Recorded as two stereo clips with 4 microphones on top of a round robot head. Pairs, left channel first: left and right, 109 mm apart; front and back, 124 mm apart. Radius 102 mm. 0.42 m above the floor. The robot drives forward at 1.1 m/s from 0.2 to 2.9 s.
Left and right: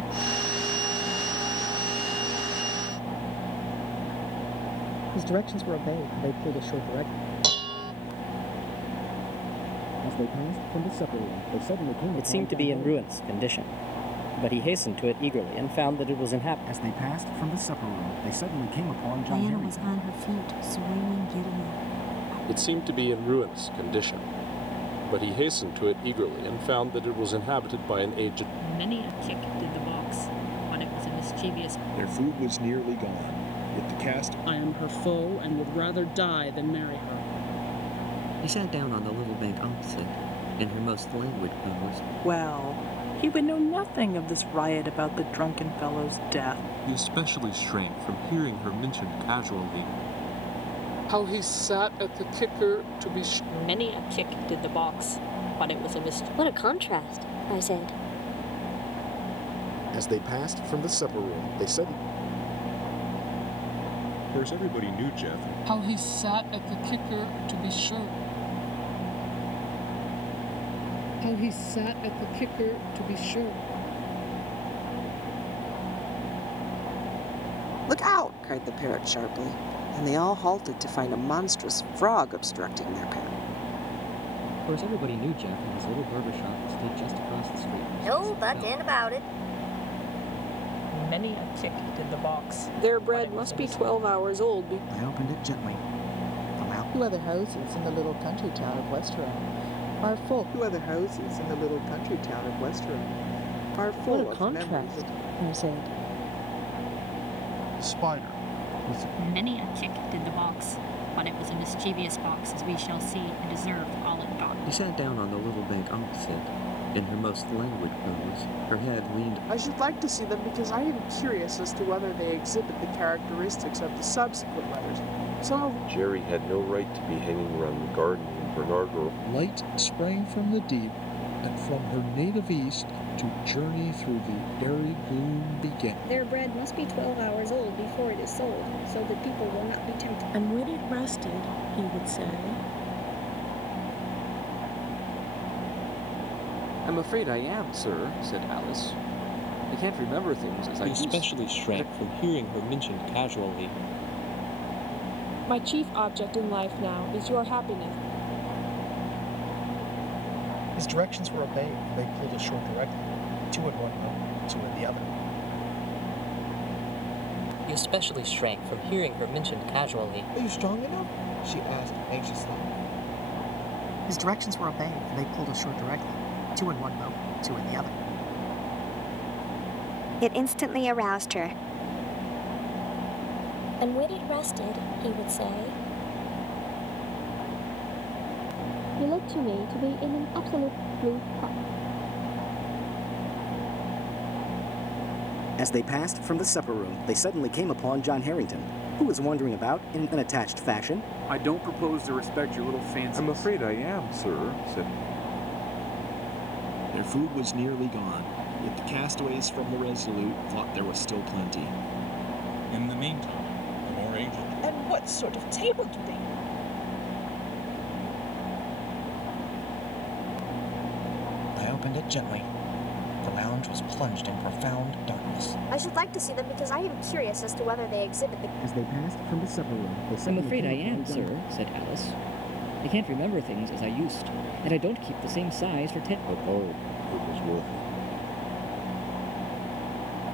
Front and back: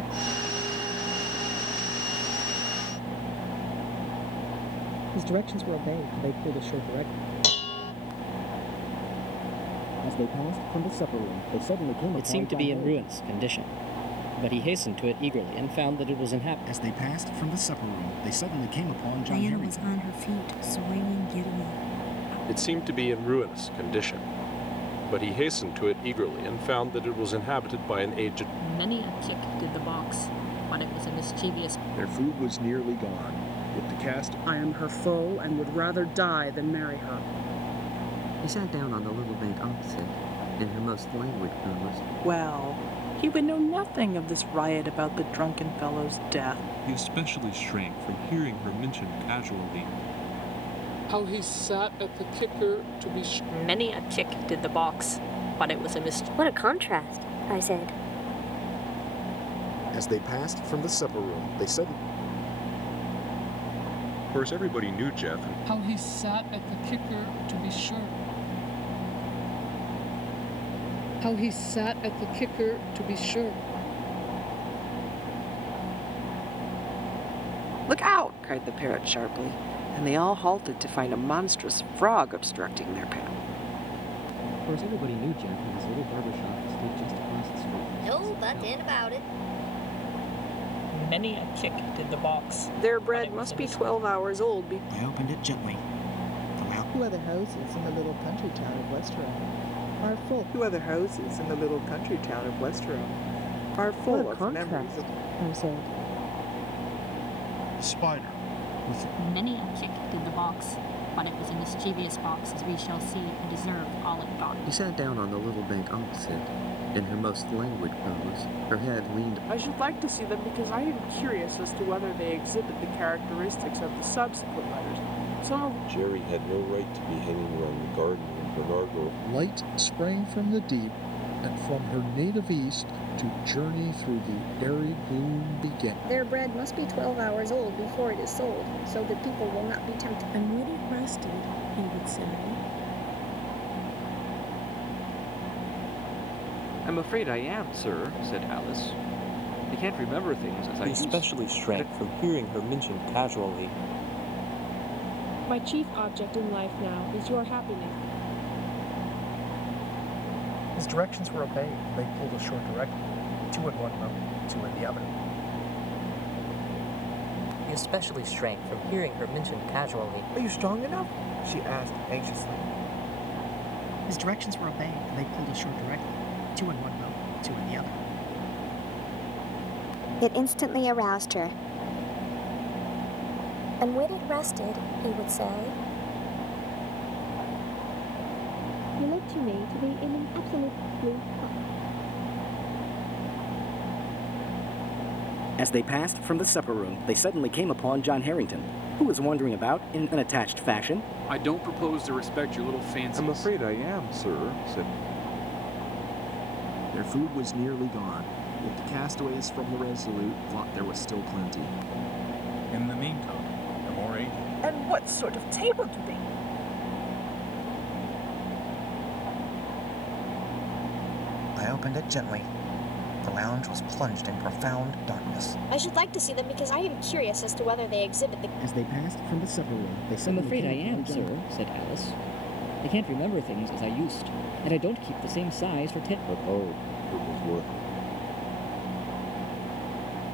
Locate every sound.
5.2 s a man speaking: 140° left
7.4 s dishes clattering: 40° right
10.0 s a man speaking: 40° left
12.2 s a man speaking: 160° left
16.7 s a man speaking: 15° right
19.3 s a woman speaking: 30° right
22.5 s a man speaking: 85° right
28.6 s a woman speaking: 55° left
32.0 s a man speaking: 95° right
34.5 s a woman speaking: 110° left
38.4 s a man speaking: 110° right
42.2 s a woman speaking: 130° left
46.9 s a man speaking: 140° right
51.1 s a woman speaking: 135° right
53.5 s a woman speaking: 85° left
56.4 s a woman speaking: 105° left
59.9 s a man speaking: 55° right
64.3 s a man speaking: 80° left
65.7 s a woman speaking: 130° right
71.2 s a woman speaking: 85° left
77.9 s a woman speaking: 110° left
84.7 s a man speaking: 125° right
88.0 s a woman speaking: 155° right
90.9 s a woman speaking: 30° left
92.8 s a woman speaking: 85° right
94.9 s a man speaking: 25° left
96.9 s a woman speaking: 130° right
100.5 s a woman speaking: 55° left
104.1 s a woman speaking: 105° right
107.8 s a man speaking: 30° right
109.2 s a woman speaking: 65° right
114.7 s a man speaking: 125° left
119.5 s a woman speaking: 115° right
125.9 s a man speaking: 165° right
129.2 s a man speaking: 125° left
136.0 s a woman speaking: 120° left
140.3 s a woman speaking: 175° left
146.8 s a man speaking: 75° right
150.8 s a man speaking: 110° left
155.5 s a woman speaking: 130° right
160.8 s a man speaking: 75° right
167.7 s a man speaking: 115° right
170.3 s a man speaking: 110° left
174.1 s a man speaking: 145° right
180.2 s a woman speaking: 10° right
183.8 s a woman speaking: 115° left
189.0 s a woman speaking: 135° right
195.6 s a man speaking: 60° left
201.3 s a man speaking: 95° right
203.2 s a man speaking: 135° left
206.9 s a man speaking: 110° right
212.7 s a man speaking: 75° right
214.6 s a woman speaking: 105° left
221.6 s a man speaking: 115° left
225.7 s a woman speaking: 25° left
228.6 s a man speaking: 20° left
230.3 s a man speaking: 50° right
236.3 s a man speaking: 65° right